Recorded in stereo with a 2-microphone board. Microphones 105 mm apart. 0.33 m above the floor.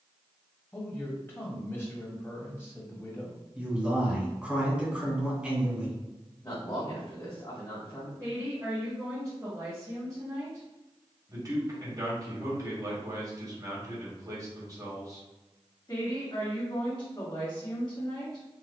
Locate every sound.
0.7 s a man speaking: 20° left (ahead or behind), 1.7 m
3.5 s a man speaking: 10° right (ahead or behind), 1.5 m
6.4 s a man speaking: 40° left (ahead or behind), 1.6 m
8.2 s a woman speaking: 35° right (ahead or behind), 1.7 m
11.3 s a man speaking: 35° right (ahead or behind), 1.8 m
15.9 s a woman speaking: 45° left (ahead or behind), 1.9 m